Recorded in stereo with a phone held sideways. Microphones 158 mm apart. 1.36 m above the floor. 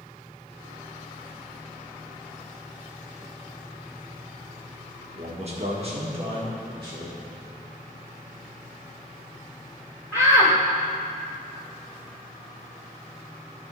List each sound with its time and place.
5.2 s a man speaking: 45° right (ahead or behind), 1.4 m; by 7.3 s 30° right (ahead or behind), 3 m
10.1 s a shout: 20° left (ahead or behind), 0.8 m